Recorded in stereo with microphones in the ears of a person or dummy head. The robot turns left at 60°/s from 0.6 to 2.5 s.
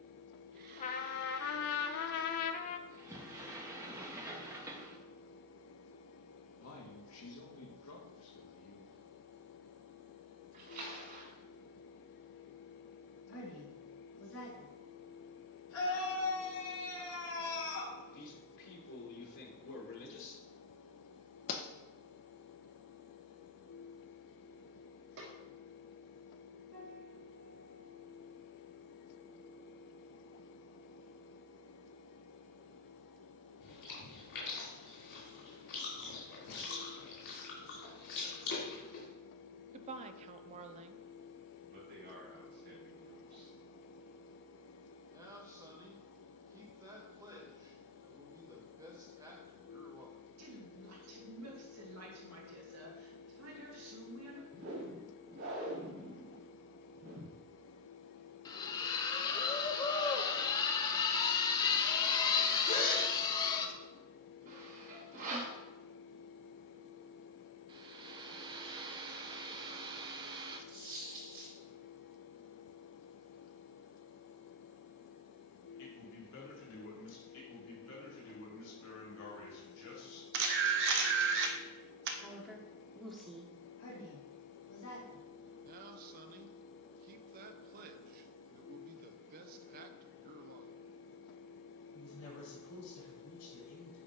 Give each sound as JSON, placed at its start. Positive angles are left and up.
{"t": 0.8, "sound": "a trumpet", "azimuth_deg": 145, "distance_m": 0.7}
{"t": 2.9, "sound": "a sliding door", "side_deg": -20, "distance_m": 1.1}
{"t": 6.6, "sound": "a man speaking", "side_deg": 85, "distance_m": 2.0}
{"t": 10.5, "sound": "a splash", "side_deg": -50, "distance_m": 3.5}
{"t": 13.3, "sound": "a woman speaking", "side_deg": 80, "distance_m": 3.5}
{"t": 15.7, "sound": "a scream", "side_deg": 90, "distance_m": 3.5}
{"t": 18.1, "sound": "a man speaking", "side_deg": 65, "distance_m": 1.9}
{"t": 21.5, "sound": "a pop", "side_deg": 40, "distance_m": 0.9}
{"t": 25.2, "sound": "a snare drum", "side_deg": -65, "distance_m": 1.8}
{"t": 26.7, "sound": "a piano", "side_deg": 70, "distance_m": 2.5}
{"t": 33.6, "sound": "chewing", "side_deg": 60, "distance_m": 2.5}
{"t": 39.7, "sound": "a woman speaking", "side_deg": -40, "distance_m": 0.6}
{"t": 41.6, "sound": "a man speaking", "side_deg": -55, "distance_m": 2.5}
{"t": 45.1, "sound": "a man speaking", "side_deg": -10, "distance_m": 1.8}
{"t": 50.4, "sound": "a woman speaking", "side_deg": -90, "distance_m": 2.0}
{"t": 54.5, "sound": "a whoosh", "side_deg": -55, "distance_m": 3.0}
{"t": 58.5, "sound": "a splash", "side_deg": 20, "distance_m": 0.9}
{"t": 62.7, "sound": "a gasp", "side_deg": 45, "distance_m": 1.3}
{"t": 64.5, "sound": "sawing", "side_deg": -45, "distance_m": 1.7}
{"t": 67.7, "sound": "a hair dryer", "side_deg": -25, "distance_m": 0.6}
{"t": 70.7, "sound": "a dropped coin", "side_deg": -55, "distance_m": 3.0}
{"t": 75.8, "sound": "a man speaking", "side_deg": 65, "distance_m": 1.9}
{"t": 77.3, "sound": "a man speaking", "side_deg": 85, "distance_m": 3.5}
{"t": 80.3, "sound": "a camera shutter", "side_deg": -60, "distance_m": 0.7}
{"t": 82.2, "sound": "a woman speaking", "side_deg": 0, "distance_m": 1.2}
{"t": 83.8, "sound": "a woman speaking", "side_deg": 80, "distance_m": 3.0}
{"t": 85.6, "sound": "a man speaking", "side_deg": -55, "distance_m": 0.9}
{"t": 91.9, "sound": "a woman speaking", "side_deg": 80, "distance_m": 4.0}